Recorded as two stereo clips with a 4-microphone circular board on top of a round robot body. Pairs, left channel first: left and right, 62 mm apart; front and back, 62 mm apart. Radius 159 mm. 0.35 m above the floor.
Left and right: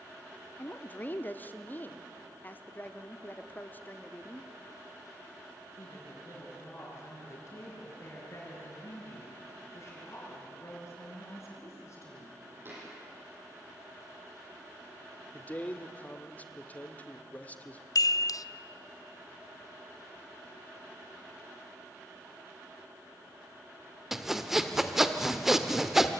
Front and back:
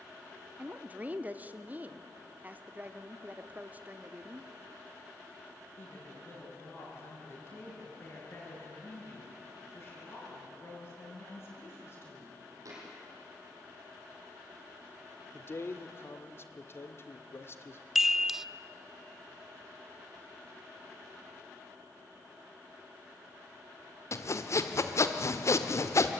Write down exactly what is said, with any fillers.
"And what dream does she mean?" asked the dragoon who had approached during the reading. Even the little dogs under the table fare better than you do, for she often throws them nice kisses to me. The day the commons pretend to rest his...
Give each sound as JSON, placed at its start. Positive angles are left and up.
{"t": 0.6, "sound": "a woman speaking", "azimuth_deg": 130, "distance_m": 1.4}
{"t": 5.8, "sound": "a woman speaking", "azimuth_deg": 50, "distance_m": 8.5}
{"t": 12.7, "sound": "a thud", "azimuth_deg": -145, "distance_m": 6.0}
{"t": 15.3, "sound": "a man speaking", "azimuth_deg": 35, "distance_m": 1.9}
{"t": 17.9, "sound": "a chime", "azimuth_deg": 95, "distance_m": 0.6}
{"t": 24.1, "sound": "sawing", "azimuth_deg": -5, "distance_m": 1.6}